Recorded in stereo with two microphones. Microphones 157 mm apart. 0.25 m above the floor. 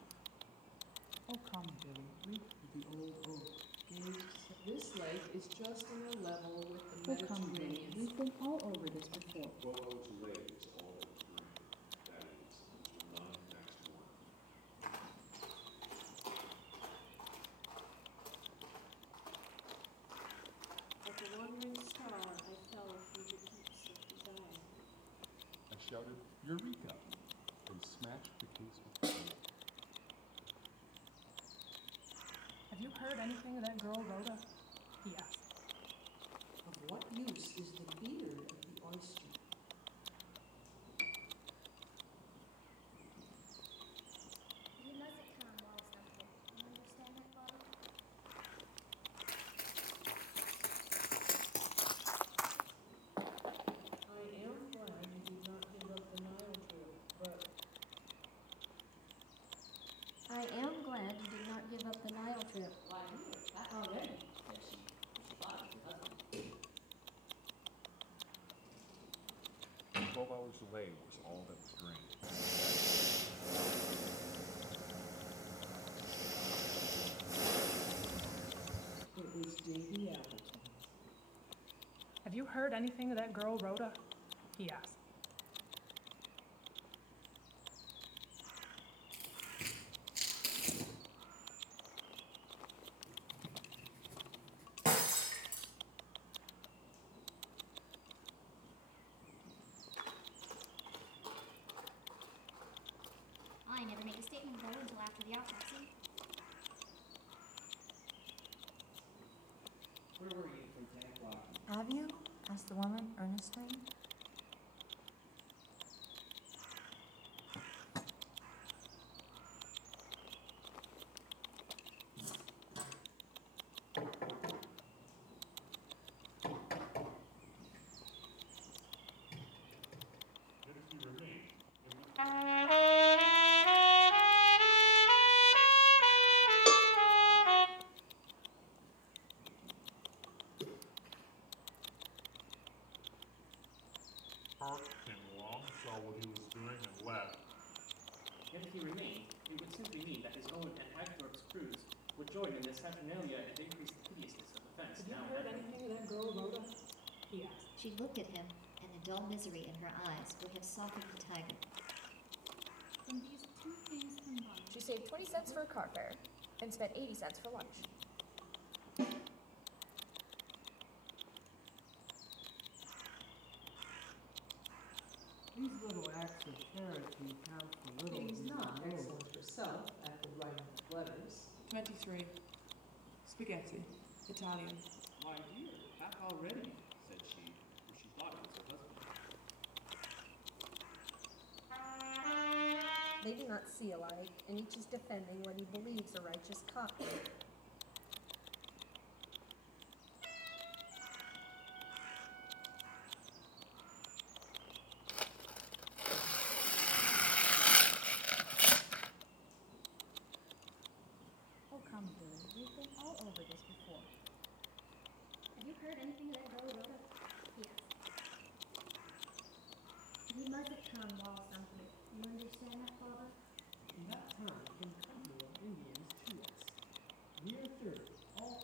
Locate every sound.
1.3 s a woman speaking: 25° right (ahead or behind), 1.5 m
2.6 s a woman speaking: 30° left (ahead or behind), 2.5 m
4.6 s a woman speaking: 80° right, 6.5 m
7.1 s a woman speaking: 35° right (ahead or behind), 3.5 m
9.6 s a man speaking: 70° right (ahead or behind), 9 m
14.8 s footsteps: 55° left (ahead or behind), 5 m; by 20.8 s 25° left (ahead or behind), 8 m
21.1 s a woman speaking: 45° left (ahead or behind), 2.5 m
25.7 s a man speaking: 35° right (ahead or behind), 1.2 m
29.0 s a snare drum: 30° right (ahead or behind), 3.5 m
32.7 s a woman speaking: 25° right (ahead or behind), 1.4 m
36.6 s a woman speaking: 40° right (ahead or behind), 6 m
41.0 s a piano: 45° right (ahead or behind), 0.6 m
44.8 s a woman speaking: 60° right (ahead or behind), 6 m
49.3 s running footsteps: 70° left (ahead or behind), 1.6 m; by 54.0 s 35° right (ahead or behind), 1.3 m
54.1 s a woman speaking: 45° right (ahead or behind), 7 m
60.3 s a woman speaking: 25° left (ahead or behind), 2 m
62.8 s a man speaking: 40° right (ahead or behind), 7.5 m
66.3 s a drawer: 85° right, 7 m
70.1 s a man speaking: 15° left (ahead or behind), 0.9 m
72.2 s breathing: 20° right (ahead or behind), 1.1 m
79.2 s a woman speaking: 30° left (ahead or behind), 6.5 m
82.2 s a woman speaking: 5° left (ahead or behind), 1.1 m
89.1 s tearing paper: 70° right (ahead or behind), 5 m
93.1 s writing: 65° right (ahead or behind), 4 m
94.8 s breaking glass: 55° right (ahead or behind), 6 m
100.0 s footsteps: 55° right (ahead or behind), 2.5 m; by 104.5 s 20° right (ahead or behind), 8.5 m
103.7 s a woman speaking: 50° right (ahead or behind), 2.0 m
110.2 s a man speaking: 65° right (ahead or behind), 6.5 m
111.7 s a woman speaking: 20° left (ahead or behind), 1.3 m
117.5 s a drawer: 25° left (ahead or behind), 0.7 m
122.2 s a cupboard door: 35° right (ahead or behind), 4 m
124.0 s knocking: 75° left (ahead or behind), 4 m
130.7 s a man speaking: 50° right (ahead or behind), 8 m
132.2 s a trumpet: 45° left (ahead or behind), 1.0 m
136.7 s a cowbell: 5° left (ahead or behind), 0.9 m
140.6 s a splash: 80° right, 9 m
144.6 s a man speaking: 10° left (ahead or behind), 2.5 m
148.5 s a man speaking: 20° right (ahead or behind), 6.5 m
155.0 s a woman speaking: 45° right (ahead or behind), 6 m
157.8 s a woman speaking: 45° left (ahead or behind), 3 m
163.1 s a woman speaking: 45° right (ahead or behind), 2.5 m
164.7 s a woman speaking: 20° right (ahead or behind), 1.3 m
169.0 s a snare drum: 80° right, 5 m
175.6 s a man speaking: 15° left (ahead or behind), 2.5 m
178.1 s a woman speaking: 25° left (ahead or behind), 9 m
181.7 s a woman speaking: 55° right (ahead or behind), 2.5 m
185.2 s a man speaking: 60° left (ahead or behind), 3 m
191.7 s a trumpet: 45° left (ahead or behind), 9 m
193.2 s a woman speaking: 20° left (ahead or behind), 1.3 m
197.0 s a cough: 50° right (ahead or behind), 6.5 m
200.2 s a trumpet: 65° right (ahead or behind), 2.5 m
205.1 s tearing paper: 10° left (ahead or behind), 0.5 m
211.7 s a woman speaking: 15° right (ahead or behind), 1.1 m
215.6 s a woman speaking: 75° right (ahead or behind), 4 m
220.3 s a woman speaking: 60° right (ahead or behind), 2.5 m
224.0 s a man speaking: 55° left (ahead or behind), 4 m